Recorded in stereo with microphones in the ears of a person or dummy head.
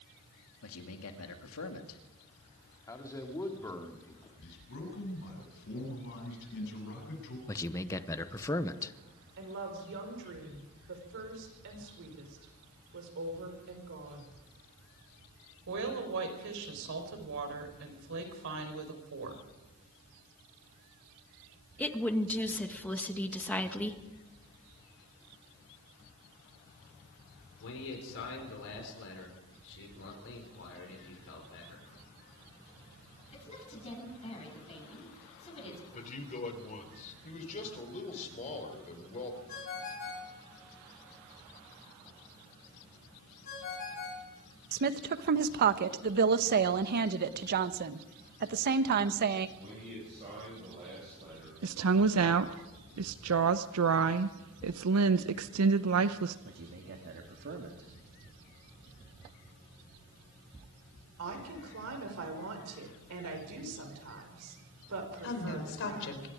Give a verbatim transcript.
But you may get better preferment. How does that wood burn? It's broken by the formalized interrogatory. But you may get better preferment. And love's young dream, the first and sweetest, was over and gone. Boil a white fish in salted water and flake fine with a fork. It wouldn't do, said Felicity decidedly. When he had signed the last letter, she bluntly inquired if he felt better. It's not to death and marry the baby, so it isn't. But you go at once. He was just a little smaller than well. Smith took from his pocket the bill of sale and handed it to Johnson, at the same time saying, when he had signed the last letter. His tongue was out, its jaws dry, its limbs extended lifeless. But you may get better preferment. I can climb if I want to, and I do sometimes. But oh no, stop joking.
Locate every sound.
0.6 s a man speaking: 80° left, 2.5 m
2.9 s a man speaking: 15° left (ahead or behind), 2.5 m
4.4 s a man speaking: 65° left (ahead or behind), 8 m
7.5 s a man speaking: 15° left (ahead or behind), 1.0 m
9.4 s a woman speaking: 60° right (ahead or behind), 5 m
15.7 s a woman speaking: 70° right (ahead or behind), 4.5 m
21.8 s a woman speaking: 10° left (ahead or behind), 1.6 m
27.6 s a man speaking: 70° left (ahead or behind), 5 m
33.3 s a woman speaking: 35° left (ahead or behind), 8 m
35.9 s a man speaking: 40° left (ahead or behind), 3.5 m
37.2 s a man speaking: 40° left (ahead or behind), 4 m
39.5 s a ringtone: 55° left (ahead or behind), 7 m
44.7 s a woman speaking: 50° right (ahead or behind), 1.0 m
49.6 s a man speaking: 35° right (ahead or behind), 6 m
51.6 s a woman speaking: 85° right, 0.7 m
56.5 s a man speaking: 55° right (ahead or behind), 2 m
61.2 s a woman speaking: 85° right, 5.5 m
65.2 s a woman speaking: 65° left (ahead or behind), 4.5 m